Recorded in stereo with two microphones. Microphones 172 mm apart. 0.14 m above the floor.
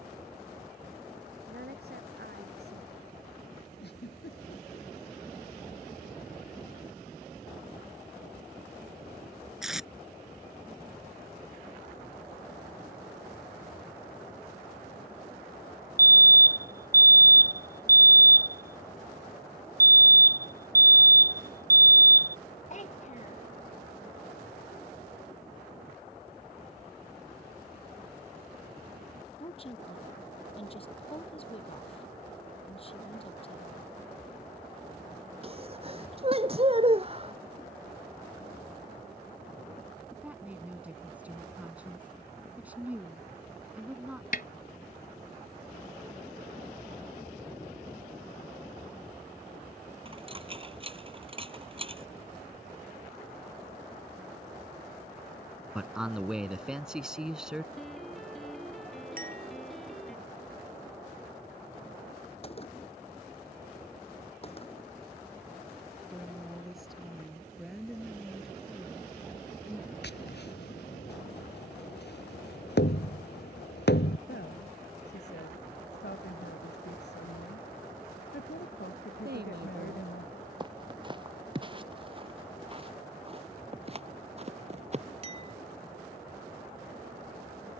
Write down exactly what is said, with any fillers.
Non-accept R X. Gently, and just pulled his wig off, and she went up to him. That made no difference to her conscience, which knew and would not. But on the way, the fancy seized her. Time, Brandon remained cool and well, she said, stopping her other speech suddenly. At what o'clock do people hey, get Mabel. married in Los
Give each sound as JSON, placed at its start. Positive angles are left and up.
{"t": 1.5, "sound": "a woman speaking", "side_deg": -75}
{"t": 3.8, "sound": "a giggle", "side_deg": 80}
{"t": 9.6, "sound": "tape being pulled", "side_deg": -5}
{"t": 16.0, "sound": "a fire alarm", "side_deg": -20}
{"t": 22.7, "sound": "a child speaking", "side_deg": 45}
{"t": 29.4, "sound": "a woman speaking", "side_deg": 35}
{"t": 35.4, "sound": "a sneeze", "side_deg": -35}
{"t": 40.1, "sound": "a woman speaking", "side_deg": -10}
{"t": 44.3, "sound": "a snare drum", "side_deg": 55}
{"t": 50.0, "sound": "a dropped coin", "side_deg": -35}
{"t": 55.8, "sound": "a man speaking", "side_deg": -5}
{"t": 57.8, "sound": "a piano", "side_deg": 0}
{"t": 59.2, "sound": "a clink", "side_deg": -60}
{"t": 62.4, "sound": "a gunshot", "side_deg": 35}
{"t": 66.1, "sound": "a woman speaking", "side_deg": 0}
{"t": 70.0, "sound": "tapping", "side_deg": 80}
{"t": 74.3, "sound": "a woman speaking", "side_deg": 85}
{"t": 79.2, "sound": "a woman speaking", "side_deg": -70}
{"t": 80.6, "sound": "footsteps", "side_deg": -25}
{"t": 85.2, "sound": "a clink", "side_deg": -35}